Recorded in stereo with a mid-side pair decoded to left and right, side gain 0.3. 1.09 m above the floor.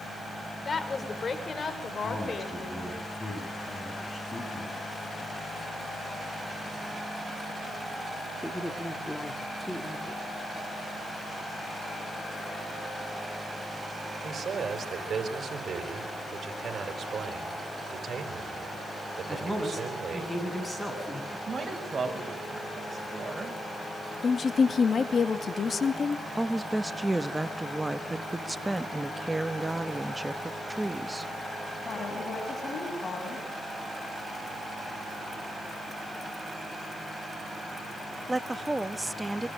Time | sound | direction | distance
0.7 | a woman speaking | 45° left | 4.5 m
2.0 | a man speaking | 20° left | 8.5 m
8.4 | a man speaking | 10° left | 3 m
14.2 | a man speaking | 65° right | 4.5 m
19.3 | a man speaking | 5° left | 9 m
21.5 | a man speaking | 40° right | 7.5 m
24.2 | a woman speaking | 60° left | 2 m
26.4 | a woman speaking | 15° right | 1.1 m
31.9 | a woman speaking | 55° left | 7 m
38.3 | a woman speaking | 20° right | 1.2 m